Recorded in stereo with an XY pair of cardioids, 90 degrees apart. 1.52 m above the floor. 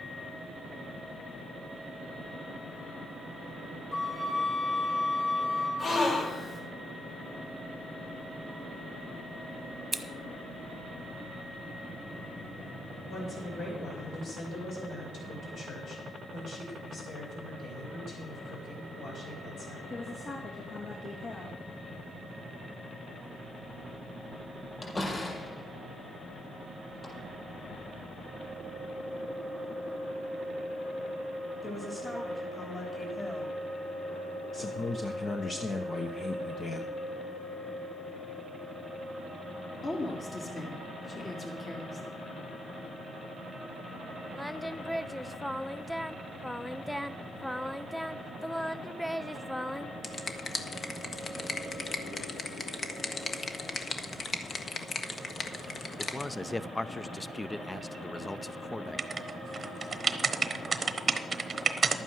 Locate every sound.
3.9 s a flute: 40° left, 6 m
5.8 s a gasp: 50° left, 5 m
9.9 s scissors: 25° right, 1.1 m
13.1 s a woman speaking: 70° left, 7.5 m
19.9 s a woman speaking: 50° left, 2.5 m
24.8 s a door slam: 25° left, 5.5 m
31.6 s a woman speaking: 25° left, 3 m
34.5 s a man speaking: 45° left, 1.2 m
39.8 s a woman speaking: 35° left, 2 m
44.3 s singing: straight ahead, 0.5 m
50.0 s a finger snap: 45° left, 1.4 m
56.0 s a man speaking: 15° left, 0.6 m
59.0 s writing: 35° right, 1.0 m